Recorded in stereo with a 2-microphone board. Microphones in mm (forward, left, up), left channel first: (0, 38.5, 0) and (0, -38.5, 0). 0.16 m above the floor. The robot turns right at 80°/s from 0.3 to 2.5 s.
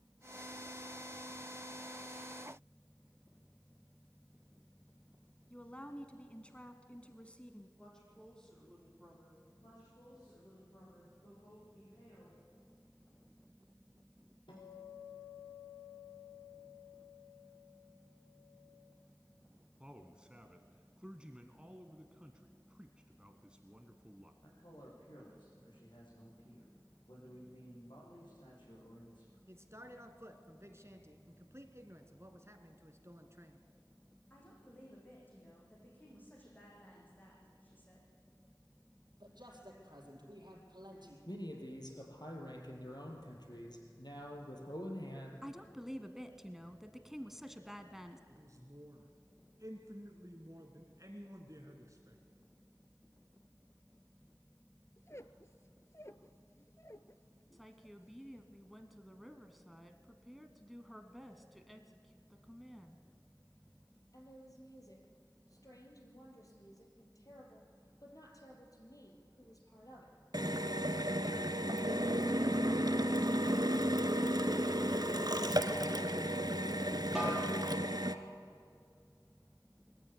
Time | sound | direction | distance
5.5 | a woman speaking | 15° left (ahead or behind) | 1.1 m
7.8 | a woman speaking | 10° left (ahead or behind) | 6 m
9.6 | a woman speaking | 55° left (ahead or behind) | 7.5 m
14.5 | a guitar | 85° left | 7.5 m
19.8 | a man speaking | 15° right (ahead or behind) | 1.1 m
24.4 | a man speaking | 80° left | 9.5 m
29.5 | a man speaking | 35° right (ahead or behind) | 1.8 m
34.3 | a woman speaking | 25° left (ahead or behind) | 8 m
39.2 | a man speaking | 60° right (ahead or behind) | 5 m
41.3 | a man speaking | 60° left (ahead or behind) | 4 m
45.4 | a woman speaking | 5° right (ahead or behind) | 1.2 m
48.3 | a man speaking | 45° right (ahead or behind) | 1.8 m
55.0 | a squeak | 40° left (ahead or behind) | 0.8 m
57.5 | a woman speaking | centre (ahead or behind) | 1.1 m
64.1 | a woman speaking | 45° left (ahead or behind) | 4 m
70.3 | a drill | 60° right (ahead or behind) | 0.9 m
77.2 | a snare drum | 5° right (ahead or behind) | 5 m